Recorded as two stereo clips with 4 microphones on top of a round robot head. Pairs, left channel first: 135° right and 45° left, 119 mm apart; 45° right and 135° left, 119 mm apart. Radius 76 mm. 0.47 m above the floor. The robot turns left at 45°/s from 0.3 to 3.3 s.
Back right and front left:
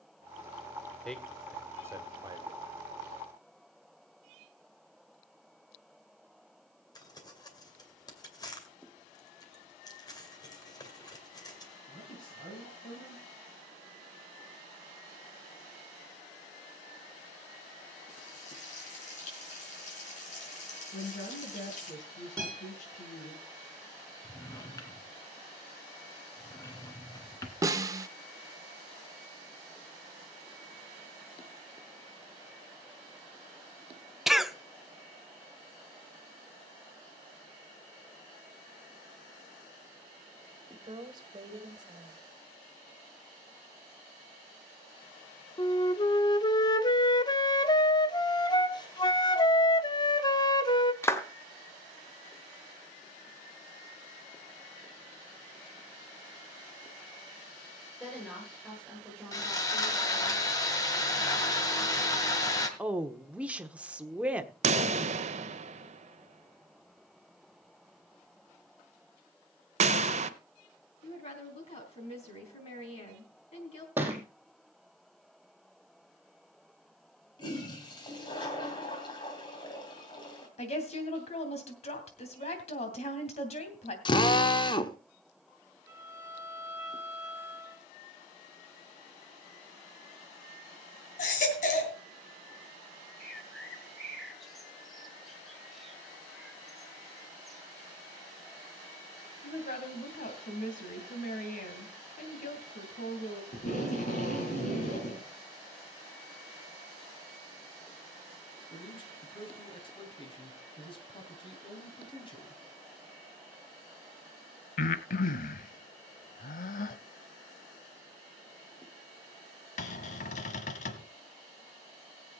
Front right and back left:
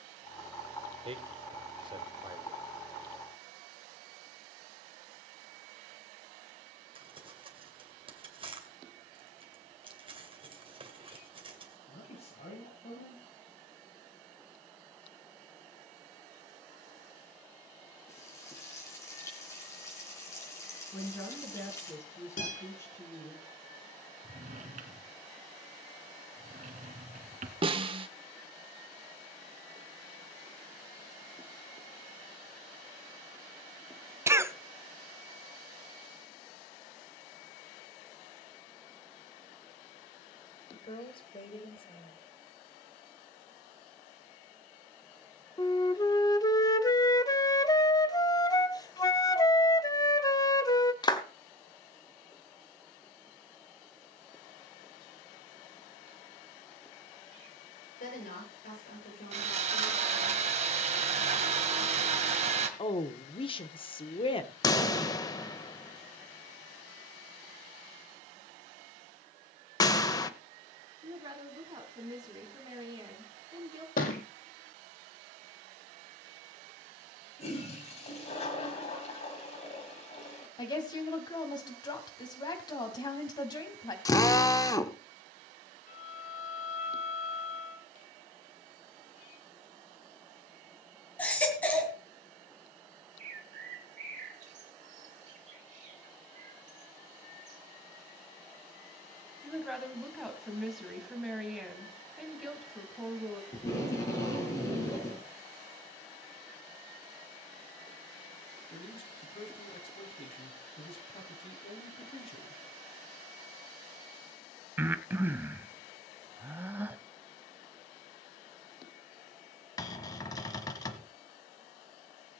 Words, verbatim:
Hey, she said quietly. Are you sorry for me? When John the Baptist used to preach to you, the girls waited inside. Get a knock? Asked Uncle John. Oh, we shall swear. You would rather look out for misery for Marianne than guilt. I guess your little girl must have dropped this rag doll down into the drain pipe. You would rather look out for misery for Marianne than guilt for poor Willie. Reduced to personal exploitation, it is property only potentially.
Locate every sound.
1.1 s a man speaking: 145° left, 1.6 m; by 2.6 s 75° left, 1.6 m
7.0 s crumpling: 170° left, 2.5 m
11.9 s a man speaking: 80° right, 10 m
18.1 s frying: 115° right, 5 m
20.9 s a woman speaking: 115° right, 5 m
22.4 s a guitar: 50° right, 8 m
24.2 s a drawer: 160° left, 1.6 m
27.6 s a snare drum: 100° left, 1.0 m
34.3 s a cough: 130° left, 0.7 m
40.7 s a woman speaking: 5° right, 1.9 m
45.6 s a flute: 95° right, 0.7 m
51.0 s a clap: 75° right, 1.3 m
58.0 s a woman speaking: 50° right, 8.5 m
59.3 s sawing: 165° left, 2 m
62.8 s a woman speaking: 30° right, 1.2 m
64.6 s a pop: 15° left, 0.8 m
71.0 s a woman speaking: 170° right, 4 m
74.0 s a thud: 30° right, 2 m
77.4 s a toilet flushing: 80° right, 3 m
80.6 s a woman speaking: 100° right, 2.5 m
84.0 s a drill: 100° right, 0.8 m
85.9 s a violin: 25° right, 3.5 m
91.2 s a baby crying: 125° right, 3 m
93.2 s a bird: 135° left, 3.5 m
99.4 s a woman speaking: 140° right, 3 m
103.5 s tape being pulled: 110° right, 4 m
108.7 s a man speaking: 85° right, 3.5 m
114.8 s breathing: 150° right, 0.6 m
119.8 s a cupboard door: 110° right, 1.2 m